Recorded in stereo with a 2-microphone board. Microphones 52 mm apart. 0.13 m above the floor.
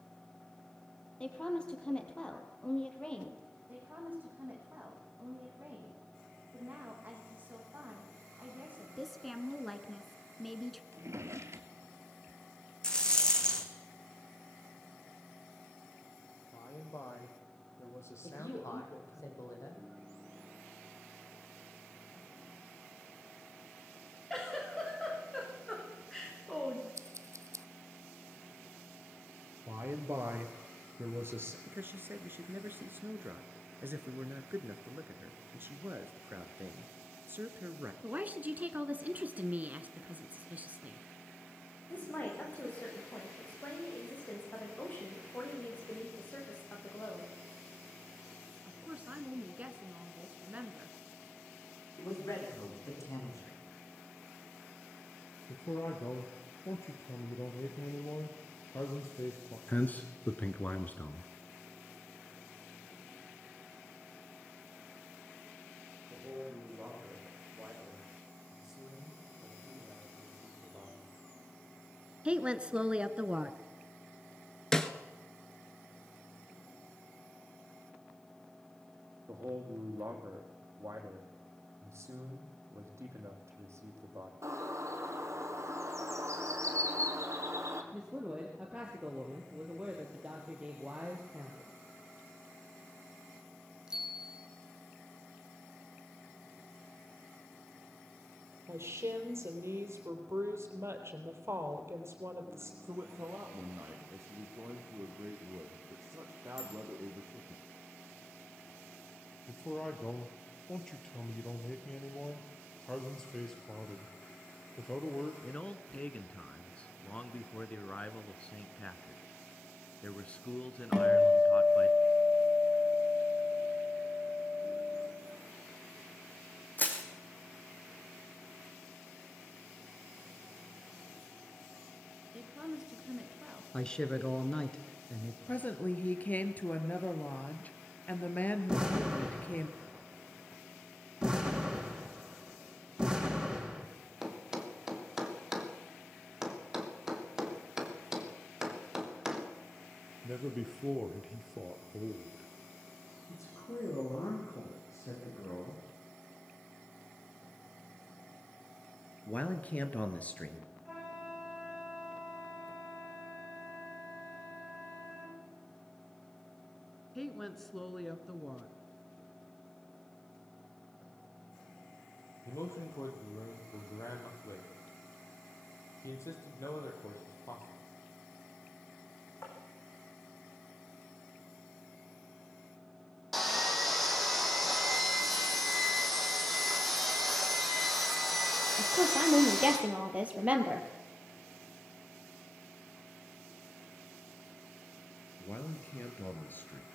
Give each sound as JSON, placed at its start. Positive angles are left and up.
{"t": 1.2, "sound": "a woman speaking", "side_deg": 20, "distance_m": 3.5}
{"t": 3.7, "sound": "a woman speaking", "side_deg": -30, "distance_m": 8.0}
{"t": 9.0, "sound": "a woman speaking", "side_deg": 0, "distance_m": 1.7}
{"t": 10.9, "sound": "a drawer", "side_deg": -60, "distance_m": 1.2}
{"t": 12.8, "sound": "a rattle", "side_deg": 15, "distance_m": 2.5}
{"t": 16.5, "sound": "a man speaking", "side_deg": 55, "distance_m": 4.0}
{"t": 18.2, "sound": "a man speaking", "side_deg": 75, "distance_m": 6.0}
{"t": 24.3, "sound": "a giggle", "side_deg": 10, "distance_m": 7.5}
{"t": 27.0, "sound": "scissors", "side_deg": -75, "distance_m": 0.8}
{"t": 29.7, "sound": "a man speaking", "side_deg": -45, "distance_m": 2.5}
{"t": 31.7, "sound": "a man speaking", "side_deg": -45, "distance_m": 1.7}
{"t": 38.0, "sound": "a woman speaking", "side_deg": -30, "distance_m": 1.3}
{"t": 41.9, "sound": "a woman speaking", "side_deg": 35, "distance_m": 10.0}
{"t": 48.6, "sound": "a woman speaking", "side_deg": -30, "distance_m": 1.7}
{"t": 52.0, "sound": "a man speaking", "side_deg": 80, "distance_m": 9.5}
{"t": 55.5, "sound": "a man speaking", "side_deg": 60, "distance_m": 2.0}
{"t": 59.7, "sound": "a man speaking", "side_deg": 35, "distance_m": 1.3}
{"t": 66.1, "sound": "a man speaking", "side_deg": -10, "distance_m": 7.5}
{"t": 72.2, "sound": "a woman speaking", "side_deg": -20, "distance_m": 1.3}
{"t": 74.7, "sound": "a snare drum", "side_deg": 15, "distance_m": 1.5}
{"t": 79.3, "sound": "a man speaking", "side_deg": -60, "distance_m": 4.5}
{"t": 84.4, "sound": "a bird", "side_deg": -70, "distance_m": 3.0}
{"t": 87.9, "sound": "a man speaking", "side_deg": -20, "distance_m": 3.0}
{"t": 93.9, "sound": "a bicycle bell", "side_deg": -15, "distance_m": 3.5}
{"t": 98.7, "sound": "a woman speaking", "side_deg": -55, "distance_m": 4.0}
{"t": 102.8, "sound": "a man speaking", "side_deg": -45, "distance_m": 3.5}
{"t": 106.6, "sound": "a bicycle bell", "side_deg": 75, "distance_m": 6.5}
{"t": 109.5, "sound": "a man speaking", "side_deg": 10, "distance_m": 2.5}
{"t": 115.4, "sound": "a man speaking", "side_deg": 25, "distance_m": 1.2}
{"t": 120.9, "sound": "a guitar", "side_deg": -5, "distance_m": 6.0}
{"t": 126.8, "sound": "crushing", "side_deg": 35, "distance_m": 3.0}
{"t": 132.3, "sound": "a woman speaking", "side_deg": -15, "distance_m": 2.0}
{"t": 133.7, "sound": "a man speaking", "side_deg": 15, "distance_m": 1.7}
{"t": 135.5, "sound": "a woman speaking", "side_deg": 30, "distance_m": 2.0}
{"t": 138.7, "sound": "an explosion", "side_deg": -15, "distance_m": 5.5}
{"t": 144.2, "sound": "a thud", "side_deg": -10, "distance_m": 3.5}
{"t": 150.2, "sound": "a man speaking", "side_deg": 0, "distance_m": 2.5}
{"t": 153.3, "sound": "a man speaking", "side_deg": 75, "distance_m": 7.0}
{"t": 159.3, "sound": "a man speaking", "side_deg": 30, "distance_m": 2.0}
{"t": 160.8, "sound": "a flute", "side_deg": -5, "distance_m": 6.5}
{"t": 167.2, "sound": "a woman speaking", "side_deg": 5, "distance_m": 1.7}
{"t": 172.4, "sound": "a man speaking", "side_deg": 70, "distance_m": 5.0}
{"t": 179.4, "sound": "tapping", "side_deg": 55, "distance_m": 5.5}
{"t": 183.3, "sound": "sawing", "side_deg": 5, "distance_m": 4.5}
{"t": 188.8, "sound": "a woman speaking", "side_deg": -25, "distance_m": 3.5}
{"t": 195.4, "sound": "a man speaking", "side_deg": 40, "distance_m": 2.0}